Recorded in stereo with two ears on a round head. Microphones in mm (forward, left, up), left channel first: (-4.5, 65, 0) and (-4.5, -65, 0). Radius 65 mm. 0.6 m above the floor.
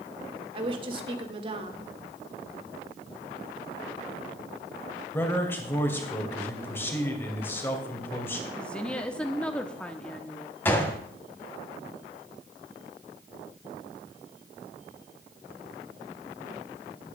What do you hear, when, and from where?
0.5 s a woman speaking: 40° right (ahead or behind), 1.8 m
5.1 s a man speaking: 15° left (ahead or behind), 2.5 m
8.6 s a woman speaking: 5° left (ahead or behind), 1.1 m
10.7 s a gunshot: 15° left (ahead or behind), 1.9 m